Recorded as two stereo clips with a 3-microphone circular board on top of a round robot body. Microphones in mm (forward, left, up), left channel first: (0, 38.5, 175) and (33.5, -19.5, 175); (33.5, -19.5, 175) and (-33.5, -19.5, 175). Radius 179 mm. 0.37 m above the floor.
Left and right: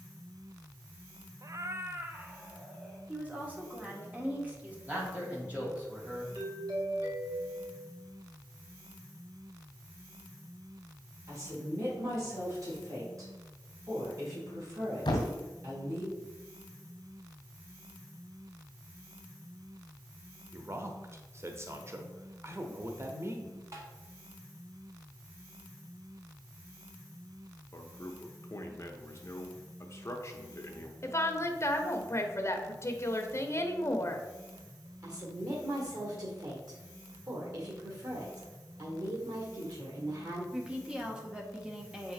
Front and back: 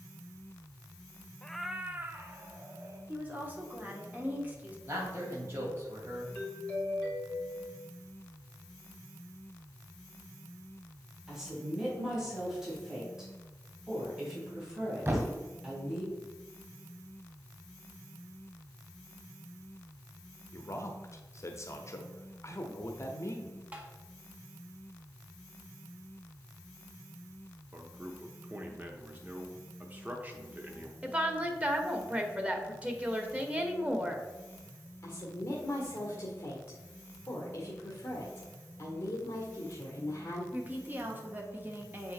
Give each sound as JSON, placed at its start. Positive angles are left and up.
{"t": 1.4, "sound": "a cat meowing", "azimuth_deg": -75, "distance_m": 0.6}
{"t": 3.1, "sound": "a woman speaking", "azimuth_deg": -120, "distance_m": 1.9}
{"t": 4.9, "sound": "a man speaking", "azimuth_deg": -130, "distance_m": 2.5}
{"t": 6.3, "sound": "a doorbell", "azimuth_deg": -70, "distance_m": 3.5}
{"t": 11.3, "sound": "a woman speaking", "azimuth_deg": -100, "distance_m": 3.0}
{"t": 15.1, "sound": "a thud", "azimuth_deg": 125, "distance_m": 1.3}
{"t": 20.5, "sound": "a man speaking", "azimuth_deg": -25, "distance_m": 1.0}
{"t": 23.7, "sound": "tapping", "azimuth_deg": -110, "distance_m": 0.9}
{"t": 27.7, "sound": "a man speaking", "azimuth_deg": 125, "distance_m": 0.9}
{"t": 31.0, "sound": "a woman speaking", "azimuth_deg": 120, "distance_m": 1.1}
{"t": 35.0, "sound": "a woman speaking", "azimuth_deg": -50, "distance_m": 1.7}
{"t": 40.5, "sound": "a woman speaking", "azimuth_deg": -135, "distance_m": 1.4}